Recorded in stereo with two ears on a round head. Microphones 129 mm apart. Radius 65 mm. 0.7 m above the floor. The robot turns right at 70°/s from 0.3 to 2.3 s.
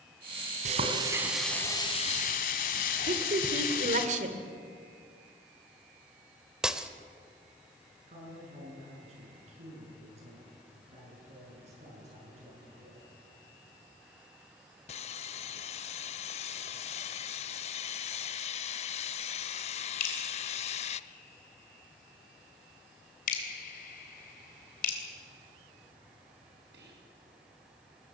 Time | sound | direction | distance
0.7 | frying | 50° right | 2.5 m
3.1 | a woman speaking | 55° right (ahead or behind) | 2 m
6.6 | breaking glass | 5° right (ahead or behind) | 1.1 m
8.1 | a man speaking | 50° right (ahead or behind) | 9.5 m
14.9 | sawing | 45° left (ahead or behind) | 0.6 m
20.0 | dripping | 65° left (ahead or behind) | 3.5 m
26.7 | whispering | 85° right | 5.5 m